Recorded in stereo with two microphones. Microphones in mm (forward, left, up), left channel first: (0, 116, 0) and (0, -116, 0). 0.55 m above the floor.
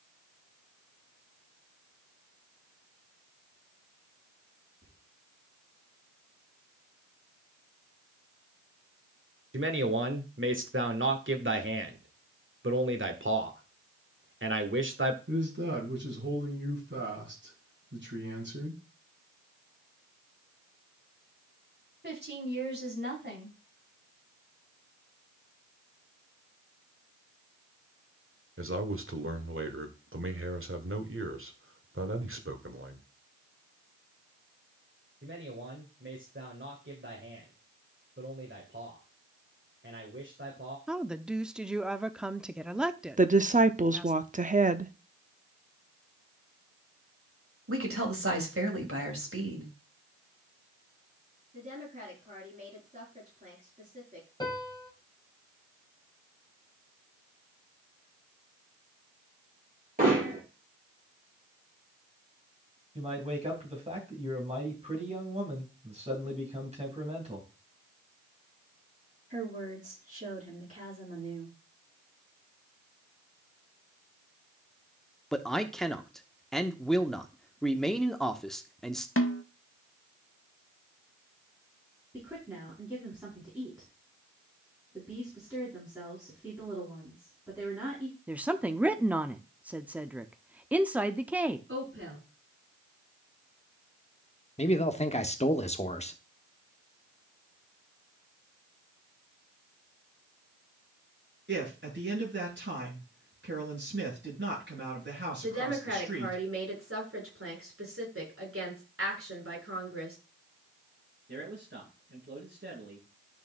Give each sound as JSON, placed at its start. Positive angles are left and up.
{"t": 4.8, "sound": "whispering", "side_deg": -35, "distance_m": 7.5}
{"t": 9.5, "sound": "a man speaking", "side_deg": -60, "distance_m": 1.6}
{"t": 15.3, "sound": "a man speaking", "side_deg": -55, "distance_m": 4.5}
{"t": 22.0, "sound": "a woman speaking", "side_deg": -50, "distance_m": 4.0}
{"t": 28.6, "sound": "a man speaking", "side_deg": -65, "distance_m": 1.6}
{"t": 35.2, "sound": "a man speaking", "side_deg": -55, "distance_m": 2.5}
{"t": 40.9, "sound": "a woman speaking", "side_deg": -5, "distance_m": 0.7}
{"t": 43.2, "sound": "a woman speaking", "side_deg": -35, "distance_m": 0.7}
{"t": 47.7, "sound": "a woman speaking", "side_deg": -70, "distance_m": 3.0}
{"t": 51.5, "sound": "a woman speaking", "side_deg": -35, "distance_m": 8.0}
{"t": 54.4, "sound": "a piano", "side_deg": 15, "distance_m": 3.5}
{"t": 60.0, "sound": "hammering", "side_deg": -40, "distance_m": 8.0}
{"t": 63.0, "sound": "a man speaking", "side_deg": -30, "distance_m": 4.0}
{"t": 69.3, "sound": "a woman speaking", "side_deg": -35, "distance_m": 8.0}
{"t": 75.3, "sound": "a man speaking", "side_deg": 0, "distance_m": 1.0}
{"t": 79.2, "sound": "a snare drum", "side_deg": 70, "distance_m": 0.8}
{"t": 82.1, "sound": "a woman speaking", "side_deg": -15, "distance_m": 5.0}
{"t": 88.3, "sound": "a woman speaking", "side_deg": -5, "distance_m": 0.6}
{"t": 91.7, "sound": "a woman speaking", "side_deg": -60, "distance_m": 7.0}
{"t": 94.6, "sound": "a man speaking", "side_deg": 30, "distance_m": 0.9}
{"t": 101.5, "sound": "a man speaking", "side_deg": -50, "distance_m": 7.0}
{"t": 105.4, "sound": "a woman speaking", "side_deg": -70, "distance_m": 6.0}
{"t": 111.3, "sound": "a man speaking", "side_deg": -50, "distance_m": 6.5}